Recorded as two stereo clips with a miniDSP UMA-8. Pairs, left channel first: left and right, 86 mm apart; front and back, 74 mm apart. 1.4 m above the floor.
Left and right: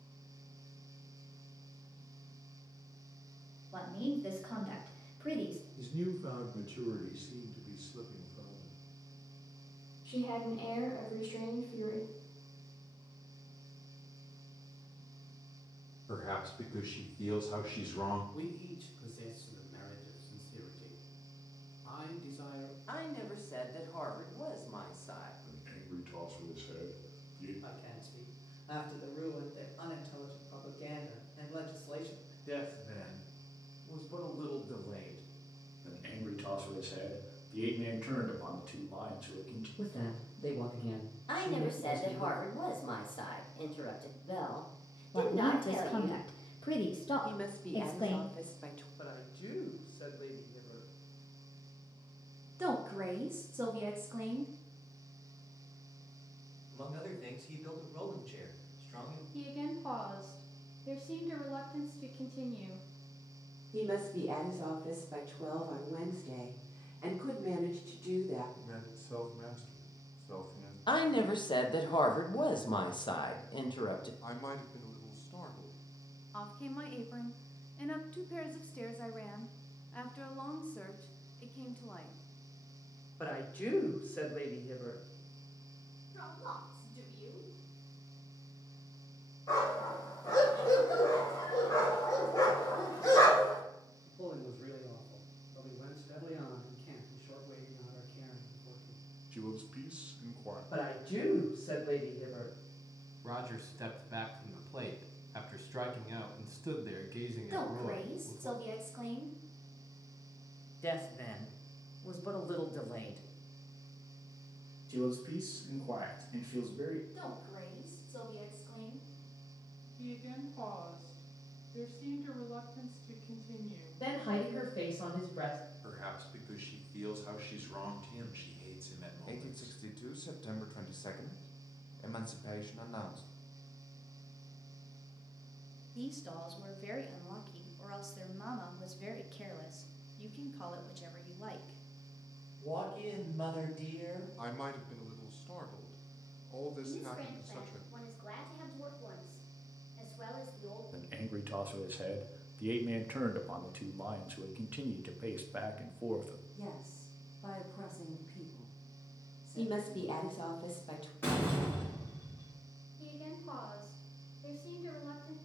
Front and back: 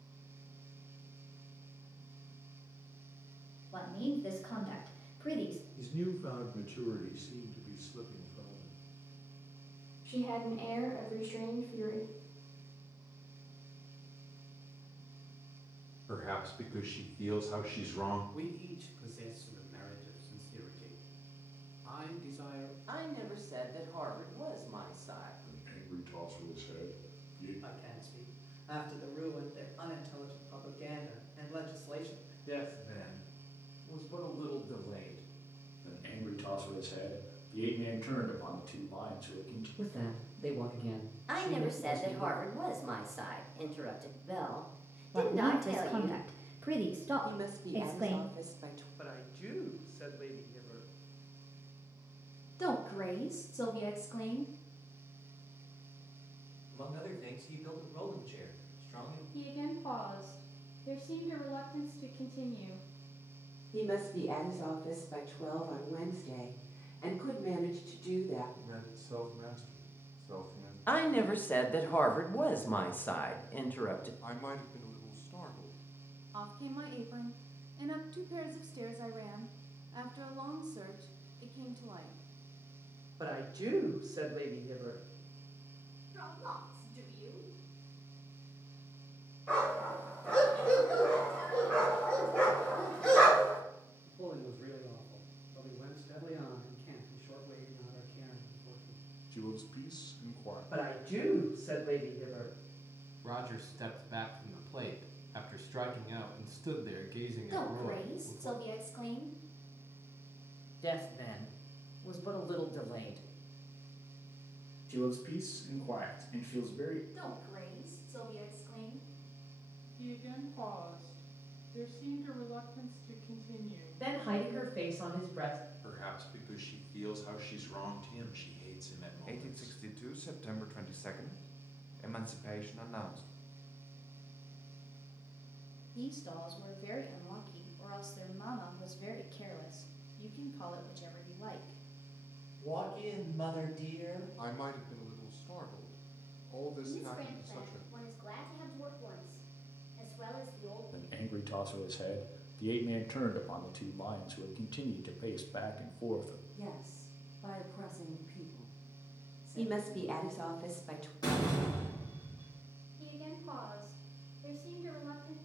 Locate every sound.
3.7 s a woman speaking: 15° right, 2 m
5.8 s a man speaking: 50° right, 2.0 m
10.1 s a woman speaking: 55° left, 2 m
16.1 s a man speaking: 70° left, 1.1 m
18.3 s a man speaking: 95° left, 1.0 m
22.9 s a woman speaking: 150° left, 0.9 m
25.4 s a man speaking: 10° right, 2.5 m
27.6 s a woman speaking: 85° left, 1.6 m
32.5 s a woman speaking: 25° left, 0.9 m
35.8 s a man speaking: 10° right, 2.5 m
39.8 s a man speaking: 85° left, 1.1 m
41.3 s a woman speaking: 95° left, 1.1 m
45.1 s a woman speaking: 115° left, 0.5 m
47.2 s a woman speaking: 160° left, 0.7 m
49.0 s a woman speaking: 75° left, 0.8 m
52.6 s a woman speaking: 30° right, 0.6 m
56.7 s a man speaking: 5° right, 2.0 m
59.3 s a woman speaking: 5° right, 0.7 m
63.7 s a woman speaking: 35° right, 1.0 m
68.5 s a man speaking: 150° left, 1.2 m
70.9 s a woman speaking: 65° left, 0.6 m
74.2 s a man speaking: 45° left, 0.6 m
76.3 s a woman speaking: 165° left, 0.7 m
83.2 s a woman speaking: 155° left, 1.0 m
86.1 s a woman speaking: 95° left, 1.5 m
89.5 s a dog barking: 70° left, 1.4 m
94.0 s a man speaking: 40° left, 2.0 m
99.3 s a man speaking: 15° right, 0.7 m
100.7 s a woman speaking: 65° left, 1.3 m
103.2 s a man speaking: 145° right, 0.7 m
107.5 s a woman speaking: 25° right, 1.1 m
110.8 s a woman speaking: 25° left, 0.8 m
114.9 s a man speaking: 45° right, 2.5 m
117.1 s a woman speaking: 60° left, 2 m
120.0 s a woman speaking: 30° left, 1.9 m
124.0 s a woman speaking: 95° left, 1.7 m
125.8 s a man speaking: 30° right, 1.2 m
129.3 s a man speaking: 70° left, 0.6 m
135.9 s a woman speaking: straight ahead, 0.8 m
142.6 s a man speaking: 25° left, 2.5 m
144.4 s a man speaking: 10° left, 0.7 m
146.8 s a woman speaking: 10° left, 1.5 m
150.9 s a man speaking: 20° right, 0.6 m
156.6 s a woman speaking: 35° left, 1.8 m
159.6 s a woman speaking: 80° left, 1.0 m
161.2 s a door slam: 25° left, 2 m
163.0 s a woman speaking: 130° left, 1.2 m